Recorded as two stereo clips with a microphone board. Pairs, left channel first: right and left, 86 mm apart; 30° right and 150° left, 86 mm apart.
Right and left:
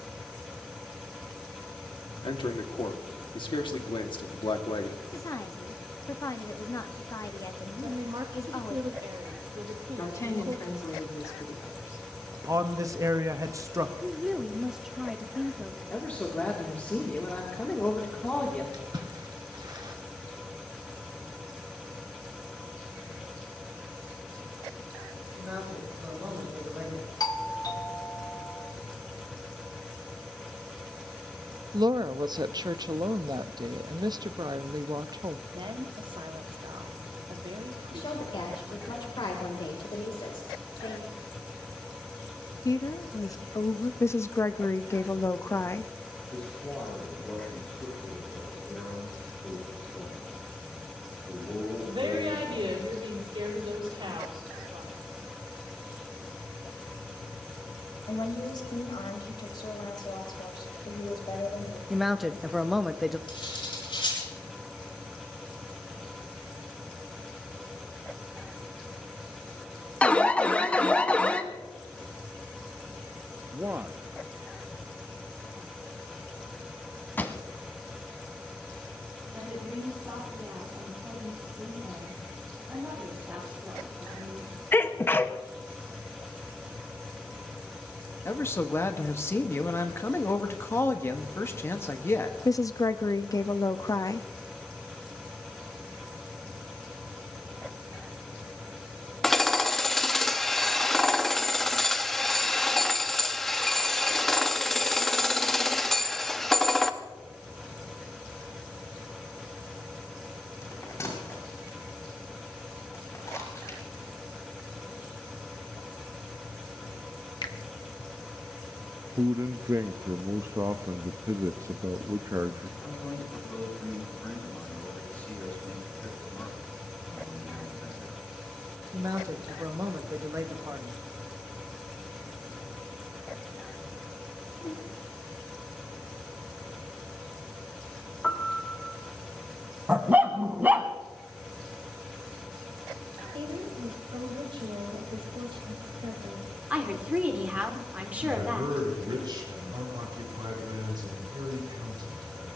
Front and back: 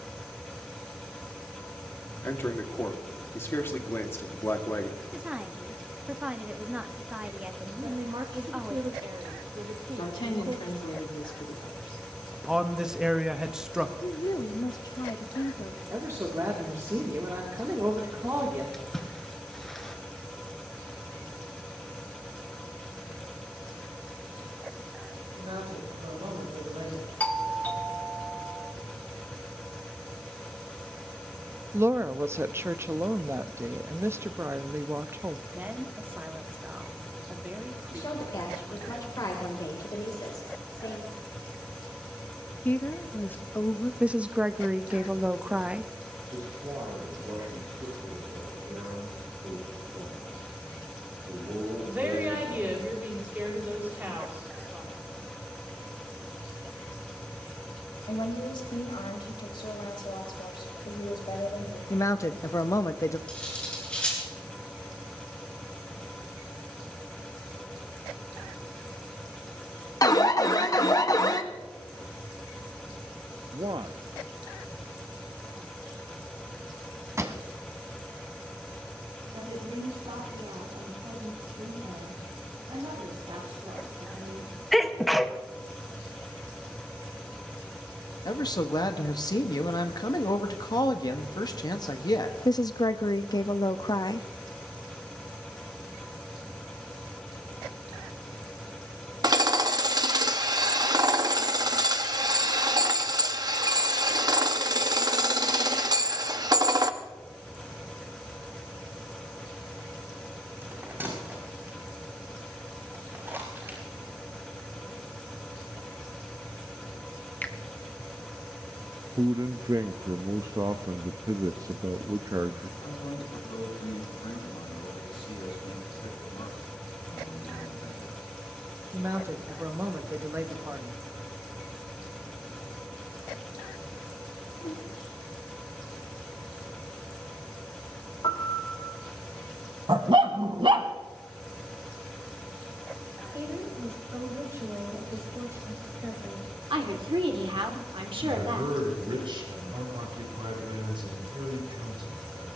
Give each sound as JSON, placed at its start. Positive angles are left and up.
{"t": 2.2, "sound": "a man speaking", "azimuth_deg": -90, "distance_m": 1.6}
{"t": 5.1, "sound": "a woman speaking", "azimuth_deg": -135, "distance_m": 1.0}
{"t": 7.8, "sound": "a woman speaking", "azimuth_deg": 125, "distance_m": 1.1}
{"t": 10.0, "sound": "a woman speaking", "azimuth_deg": -40, "distance_m": 3.0}
{"t": 12.3, "sound": "a man speaking", "azimuth_deg": 70, "distance_m": 0.8}
{"t": 14.0, "sound": "a woman speaking", "azimuth_deg": 10, "distance_m": 1.1}
{"t": 15.9, "sound": "a man speaking", "azimuth_deg": -160, "distance_m": 2.0}
{"t": 18.7, "sound": "a splash", "azimuth_deg": 55, "distance_m": 2.5}
{"t": 25.4, "sound": "a man speaking", "azimuth_deg": 165, "distance_m": 9.0}
{"t": 27.2, "sound": "a doorbell", "azimuth_deg": -95, "distance_m": 1.2}
{"t": 31.7, "sound": "a woman speaking", "azimuth_deg": 95, "distance_m": 0.6}
{"t": 35.5, "sound": "a woman speaking", "azimuth_deg": 85, "distance_m": 1.5}
{"t": 37.9, "sound": "a woman speaking", "azimuth_deg": -75, "distance_m": 2.5}
{"t": 42.6, "sound": "a woman speaking", "azimuth_deg": -90, "distance_m": 0.8}
{"t": 44.0, "sound": "a woman speaking", "azimuth_deg": -140, "distance_m": 0.6}
{"t": 46.3, "sound": "a man speaking", "azimuth_deg": -165, "distance_m": 5.5}
{"t": 51.8, "sound": "a woman speaking", "azimuth_deg": 85, "distance_m": 6.0}
{"t": 58.1, "sound": "a woman speaking", "azimuth_deg": -55, "distance_m": 3.0}
{"t": 61.9, "sound": "a man speaking", "azimuth_deg": 5, "distance_m": 0.6}
{"t": 63.3, "sound": "cutlery clinking", "azimuth_deg": -110, "distance_m": 6.5}
{"t": 70.0, "sound": "an alarm", "azimuth_deg": -20, "distance_m": 1.1}
{"t": 73.5, "sound": "a man speaking", "azimuth_deg": 155, "distance_m": 0.6}
{"t": 77.2, "sound": "a pop", "azimuth_deg": -155, "distance_m": 1.3}
{"t": 79.3, "sound": "a woman speaking", "azimuth_deg": 175, "distance_m": 9.0}
{"t": 84.7, "sound": "a sneeze", "azimuth_deg": -120, "distance_m": 1.0}
{"t": 88.2, "sound": "a man speaking", "azimuth_deg": -40, "distance_m": 1.0}
{"t": 92.5, "sound": "a woman speaking", "azimuth_deg": -50, "distance_m": 0.7}
{"t": 99.2, "sound": "hammering", "azimuth_deg": -175, "distance_m": 0.8}
{"t": 110.6, "sound": "a bell", "azimuth_deg": -145, "distance_m": 5.5}
{"t": 117.4, "sound": "a finger snap", "azimuth_deg": -95, "distance_m": 1.1}
{"t": 119.2, "sound": "a man speaking", "azimuth_deg": 130, "distance_m": 0.5}
{"t": 122.8, "sound": "a man speaking", "azimuth_deg": -20, "distance_m": 6.5}
{"t": 128.9, "sound": "a man speaking", "azimuth_deg": 110, "distance_m": 1.2}
{"t": 134.6, "sound": "a whoosh", "azimuth_deg": -45, "distance_m": 2.0}
{"t": 138.2, "sound": "a piano", "azimuth_deg": -5, "distance_m": 1.5}
{"t": 139.9, "sound": "a dog barking", "azimuth_deg": 160, "distance_m": 1.3}
{"t": 143.3, "sound": "a woman speaking", "azimuth_deg": 90, "distance_m": 5.5}
{"t": 146.7, "sound": "a woman speaking", "azimuth_deg": 165, "distance_m": 1.9}
{"t": 148.2, "sound": "a man speaking", "azimuth_deg": 125, "distance_m": 7.5}